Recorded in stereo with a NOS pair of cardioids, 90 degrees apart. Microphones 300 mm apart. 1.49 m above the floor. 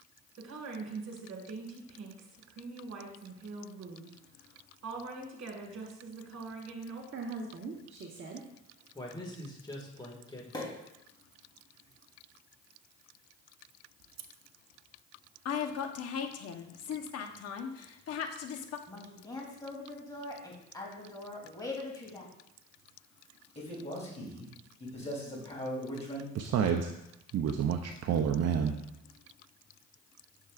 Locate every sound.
0.4 s a woman speaking: 60° right, 1.7 m
7.1 s a woman speaking: 40° right, 1.0 m
8.9 s a man speaking: 15° left, 1.8 m
10.5 s a pop: 15° left, 3 m
14.0 s scissors: 65° right, 0.6 m
15.4 s a woman speaking: 55° left, 0.9 m
18.9 s a woman speaking: 10° left, 3 m
23.6 s a man speaking: 20° left, 3 m
26.4 s a man speaking: 55° right, 0.5 m